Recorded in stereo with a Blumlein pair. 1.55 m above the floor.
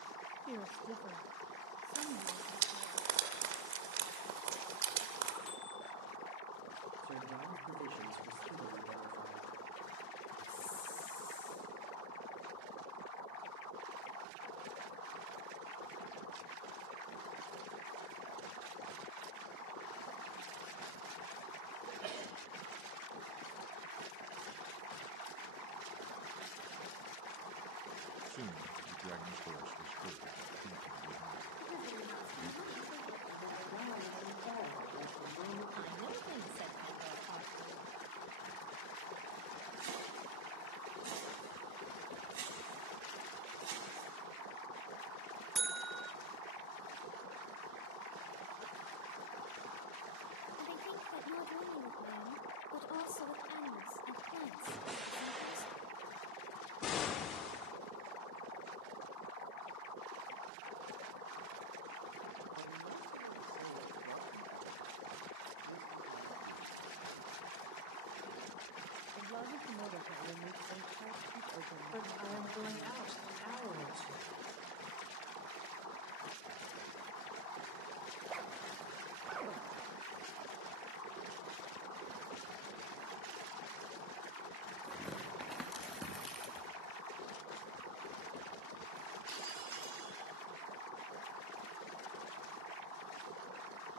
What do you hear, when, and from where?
0.5 s a woman speaking: straight ahead, 1.5 m; by 3.0 s 50° right, 2.5 m
1.9 s frying: 55° right, 3 m
5.5 s a microwave: 30° left, 2.5 m
7.0 s a man speaking: 55° right, 3 m
10.4 s a hiss: 60° left, 6.5 m
21.9 s a sneeze: 45° right, 7.5 m
28.3 s a man speaking: 20° right, 1.7 m
31.6 s a woman speaking: 45° left, 4 m
33.3 s a woman speaking: 55° left, 3.5 m
35.8 s a woman speaking: 50° right, 1.8 m
39.8 s chopping: 55° right, 7 m
45.5 s a buzzer: 15° right, 0.8 m
50.6 s a woman speaking: 65° left, 0.9 m
54.7 s an explosion: 10° right, 1.9 m
56.8 s an explosion: 25° left, 0.9 m
62.6 s a man speaking: 70° right, 1.3 m
69.2 s a woman speaking: 40° right, 1.1 m
71.9 s a woman speaking: 5° left, 5 m
78.1 s a zipper: 20° right, 1.2 m
84.9 s tearing paper: straight ahead, 3 m
89.3 s breaking glass: 55° right, 9 m